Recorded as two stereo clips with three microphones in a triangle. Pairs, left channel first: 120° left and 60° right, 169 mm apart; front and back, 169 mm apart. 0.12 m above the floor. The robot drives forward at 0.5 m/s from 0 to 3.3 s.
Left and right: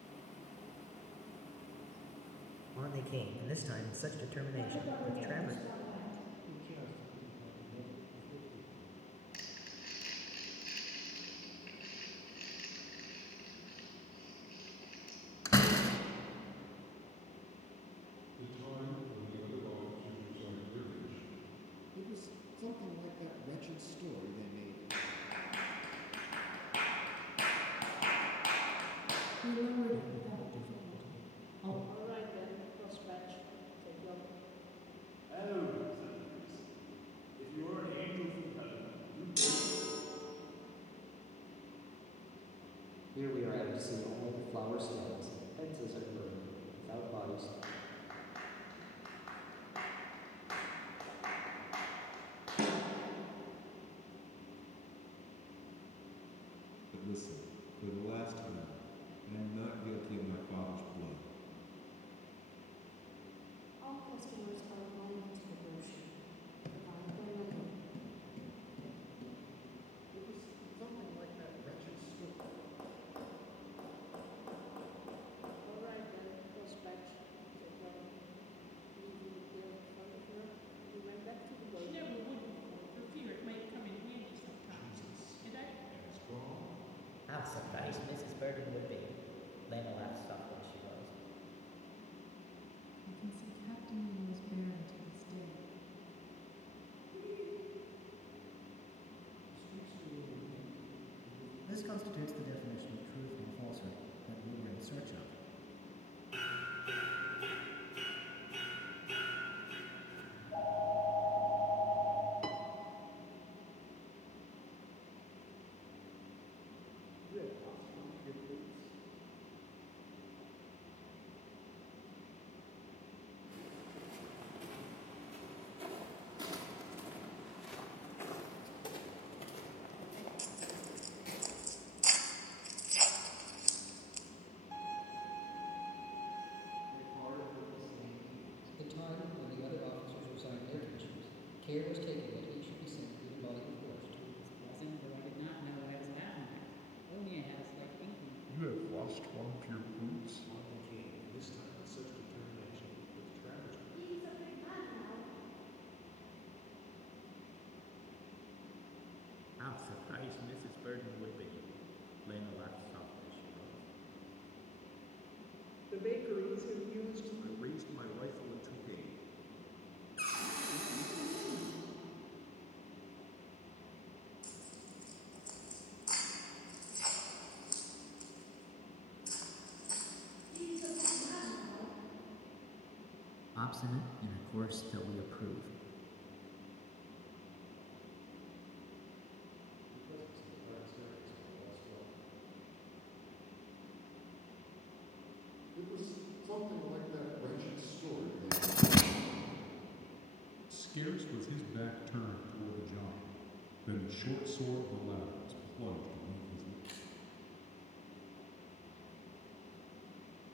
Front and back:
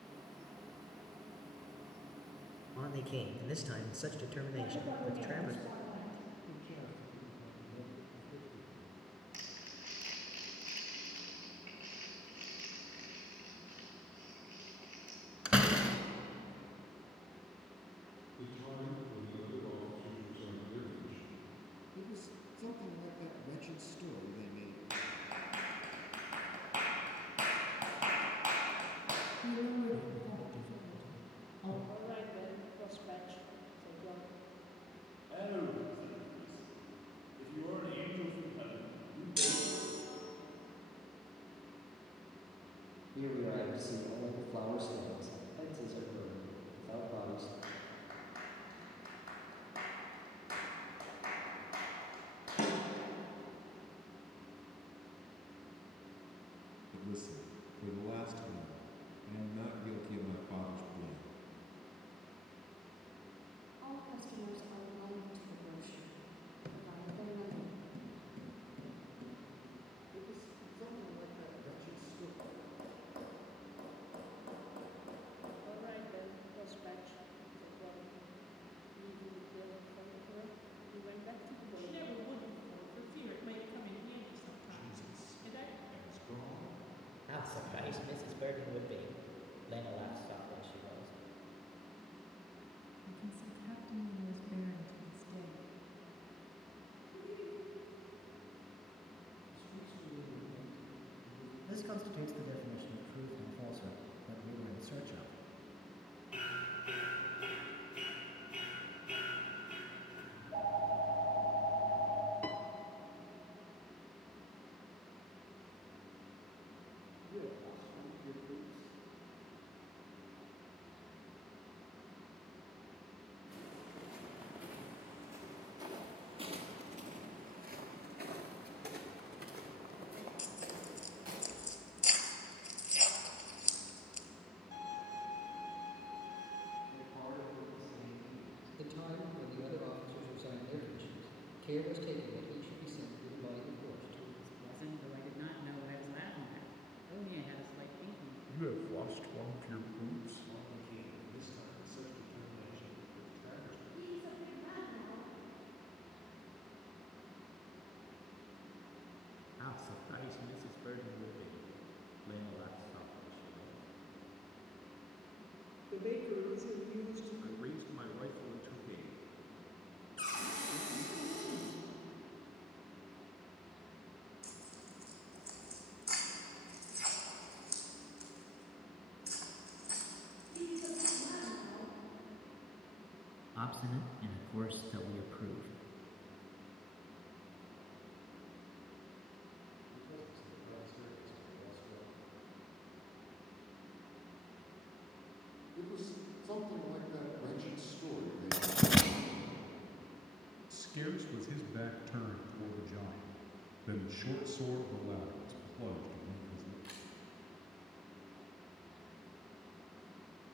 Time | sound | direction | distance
2.8 | a man speaking | 65° right | 1.2 m
4.6 | a woman speaking | 140° left | 4 m
6.5 | a man speaking | 35° right | 4 m
9.3 | crumpling | 150° left | 1.9 m
15.4 | a door slam | 110° left | 0.8 m
18.4 | a man speaking | 75° right | 3.5 m
21.9 | a man speaking | 35° right | 1.9 m
24.9 | a clap | 150° left | 2.5 m
29.4 | a woman speaking | 35° right | 1.7 m
31.9 | a woman speaking | 90° right | 2.5 m
35.3 | a man speaking | 125° right | 4 m
39.4 | a chime | 155° left | 1.9 m
43.1 | a man speaking | 115° right | 3 m
47.6 | a clap | 155° right | 3 m
52.6 | a snare drum | 45° right | 3.5 m
56.9 | a man speaking | 135° left | 1.4 m
63.8 | a woman speaking | 165° right | 3.5 m
66.7 | footsteps | 160° left | 1.6 m
70.1 | a man speaking | 165° right | 1.5 m
72.4 | tapping | 160° right | 3.5 m
75.7 | a woman speaking | 115° right | 1.6 m
81.8 | a woman speaking | 35° right | 1.2 m
84.7 | a man speaking | 90° right | 3.5 m
87.3 | a man speaking | 175° left | 2 m
93.1 | a woman speaking | 130° left | 1.2 m
97.1 | laughter | 40° right | 2 m
99.5 | a man speaking | 45° right | 4.5 m
101.7 | a man speaking | 155° left | 1.5 m
106.3 | hammering | 95° right | 2.5 m
110.3 | a phone ringing | 175° left | 5 m
112.4 | a piano | 80° right | 0.8 m
117.3 | a man speaking | 125° right | 1.4 m
123.5 | footsteps | 90° right | 3.5 m
130.4 | tearing paper | 35° right | 0.9 m
134.7 | a violin | 120° right | 1.2 m
136.9 | a man speaking | 45° right | 4.5 m
138.8 | a man speaking | 170° left | 3 m
144.4 | a man speaking | 130° left | 1.7 m
148.5 | a man speaking | 55° right | 1.1 m
150.5 | a man speaking | 150° right | 3 m
153.9 | a woman speaking | 155° right | 5.5 m
159.6 | a man speaking | 15° right | 1.5 m
165.9 | a woman speaking | 155° right | 1.8 m
167.4 | a man speaking | 125° left | 1.7 m
170.2 | a cupboard door | 40° right | 2.5 m
174.4 | tearing paper | straight behind | 2 m
180.5 | a woman speaking | 65° right | 4 m
183.6 | a man speaking | 115° left | 1.1 m
189.9 | a man speaking | 45° right | 4.5 m
195.8 | a man speaking | 85° right | 4 m
198.5 | writing | 85° left | 0.6 m
200.7 | a man speaking | 140° left | 1.2 m
206.8 | a camera shutter | 170° left | 2.5 m